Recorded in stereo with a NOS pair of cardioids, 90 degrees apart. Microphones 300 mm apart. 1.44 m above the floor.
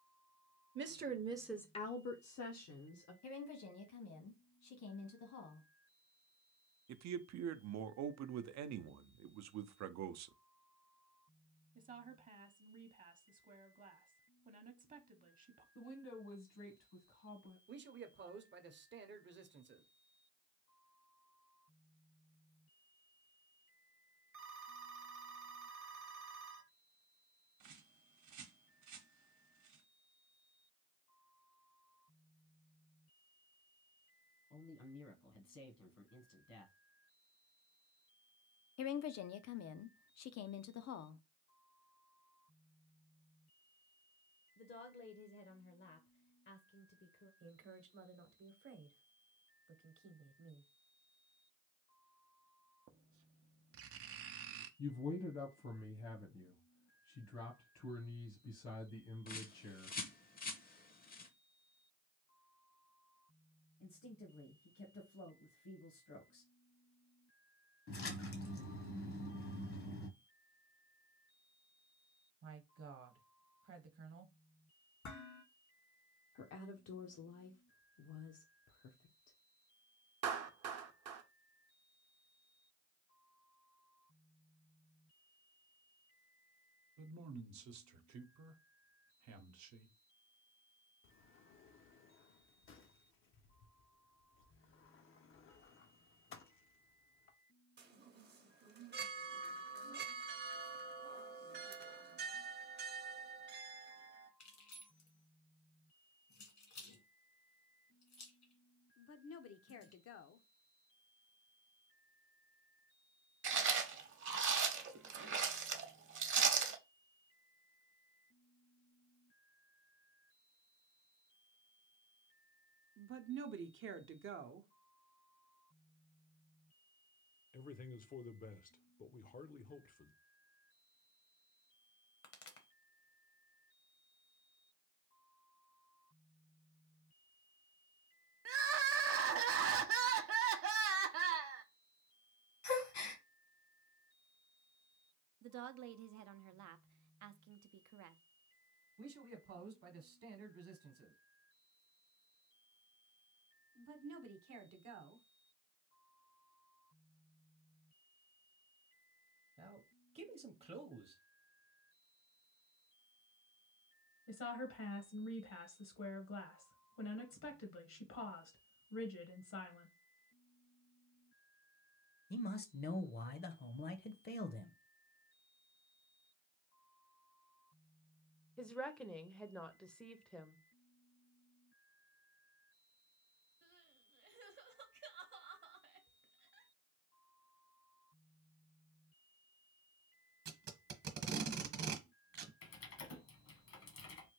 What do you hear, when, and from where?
0.8 s a woman speaking: 40° right, 0.8 m; by 3.1 s 80° left, 1.1 m
3.2 s a woman speaking: 70° left, 1.4 m
6.9 s a man speaking: 60° right, 0.5 m
11.8 s a woman speaking: 25° right, 0.8 m
15.8 s a woman speaking: 60° left, 1.2 m
17.7 s a man speaking: 40° right, 0.7 m
24.3 s a phone ringing: 50° right, 1.1 m
27.6 s a bird: 70° right, 1.0 m
34.5 s a man speaking: 55° left, 1.1 m
38.8 s a woman speaking: 60° left, 0.5 m
44.6 s a woman speaking: 35° left, 0.7 m
47.4 s a woman speaking: 45° right, 0.9 m
52.9 s writing: 50° right, 0.5 m
54.8 s a man speaking: 55° left, 1.1 m
59.3 s a bird: 30° left, 0.7 m
63.8 s a woman speaking: 65° left, 1.2 m
67.9 s a splash: 45° left, 0.9 m
72.4 s a woman speaking: 50° right, 1.1 m
75.0 s dishes clattering: 70° left, 1.6 m
76.3 s a woman speaking: 60° left, 0.7 m
80.2 s a clap: 55° right, 0.8 m
87.0 s a man speaking: 65° right, 0.9 m
91.0 s a sliding door: 45° left, 0.6 m
97.8 s a chime: 35° right, 0.8 m
104.4 s keys jangling: 65° left, 1.4 m
109.0 s a woman speaking: 55° left, 0.6 m
113.4 s chewing: 40° right, 0.9 m
123.0 s a woman speaking: 45° right, 0.6 m
127.5 s a man speaking: 30° left, 0.6 m
132.2 s a pop: 50° left, 0.9 m
138.4 s crying: 50° right, 0.6 m
142.6 s a gasp: 65° left, 1.4 m
145.4 s a woman speaking: 65° right, 0.5 m
149.0 s a man speaking: 50° right, 1.1 m
153.8 s a woman speaking: 65° right, 1.1 m
159.6 s a man speaking: 20° right, 0.7 m
164.3 s a woman speaking: 70° left, 1.2 m
172.3 s a man speaking: 35° left, 0.7 m
178.6 s a woman speaking: 5° left, 0.6 m
183.6 s crying: 35° right, 0.9 m
190.4 s tape being pulled: 50° right, 1.1 m
192.6 s typing on a keyboard: 60° left, 1.1 m